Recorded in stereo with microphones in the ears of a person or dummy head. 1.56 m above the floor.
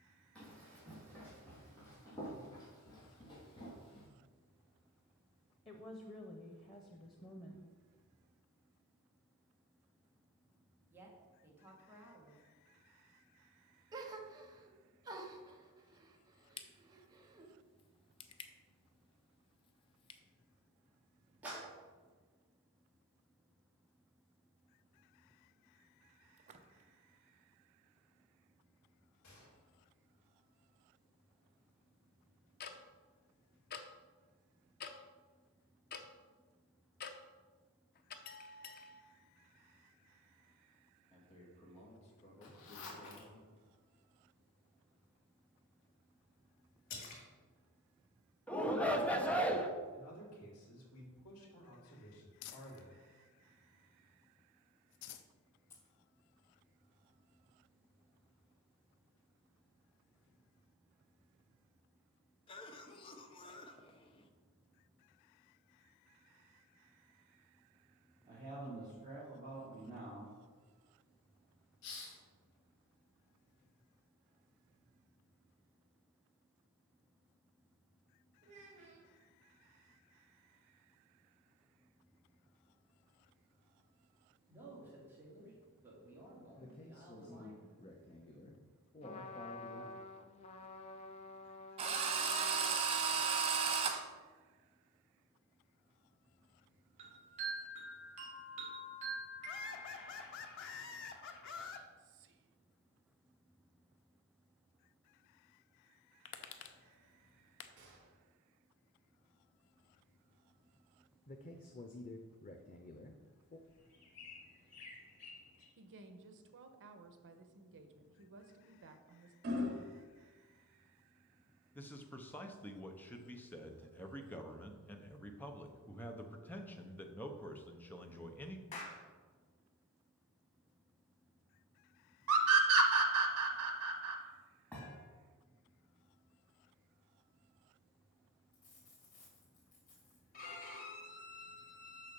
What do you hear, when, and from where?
0.3 s running footsteps: 5° left (ahead or behind), 4 m; by 4.1 s 30° left (ahead or behind), 3 m
5.7 s a woman speaking: 25° left (ahead or behind), 0.7 m
10.9 s a woman speaking: 10° right (ahead or behind), 1.6 m
13.9 s a gasp: 20° right (ahead or behind), 0.9 m
16.6 s a crack: 25° left (ahead or behind), 0.6 m
21.4 s a clap: 10° right (ahead or behind), 2.5 m
26.4 s a splash: 35° right (ahead or behind), 0.7 m
29.2 s a gunshot: 75° left (ahead or behind), 3 m
32.6 s ticking: 45° left (ahead or behind), 0.6 m
38.2 s a bell: 50° left (ahead or behind), 0.7 m
41.1 s a man speaking: 30° left (ahead or behind), 2.5 m
42.4 s a zipper: 65° left (ahead or behind), 1.8 m
46.9 s a splash: 60° left (ahead or behind), 2 m
48.5 s a shout: 10° left (ahead or behind), 1.0 m
49.9 s a man speaking: 80° left, 3 m
52.4 s crumpling: 85° left, 0.6 m
55.7 s keys jangling: 10° left (ahead or behind), 0.6 m
62.5 s a cough: 25° left (ahead or behind), 0.9 m
68.2 s a man speaking: 25° right (ahead or behind), 3.5 m
71.8 s a hiss: 55° left (ahead or behind), 2.5 m
78.4 s a child speaking: 40° right (ahead or behind), 1.3 m
84.5 s a man speaking: 15° right (ahead or behind), 3 m
86.6 s a man speaking: 30° left (ahead or behind), 0.9 m
89.0 s a trumpet: 35° left (ahead or behind), 0.6 m
91.8 s a drill: 30° right (ahead or behind), 0.8 m
97.0 s a chime: 40° right (ahead or behind), 2.5 m
99.5 s laughter: 60° left (ahead or behind), 0.8 m
102.0 s whispering: 60° right (ahead or behind), 0.7 m
106.2 s tapping: 65° left (ahead or behind), 0.7 m
107.8 s a gunshot: 70° right (ahead or behind), 3 m
111.3 s a man speaking: 35° left (ahead or behind), 0.6 m
113.7 s a bird: 50° left (ahead or behind), 1.4 m
115.8 s a woman speaking: 60° right (ahead or behind), 0.9 m
119.4 s hammering: 50° right (ahead or behind), 1.5 m
121.8 s a man speaking: 5° left (ahead or behind), 0.9 m
128.7 s a clap: 40° left (ahead or behind), 1.2 m
132.3 s a scream: 80° right, 1.3 m
134.7 s a thud: 10° left (ahead or behind), 2 m
138.5 s a dropped coin: 45° left (ahead or behind), 3 m
140.3 s a violin: 40° left (ahead or behind), 1.6 m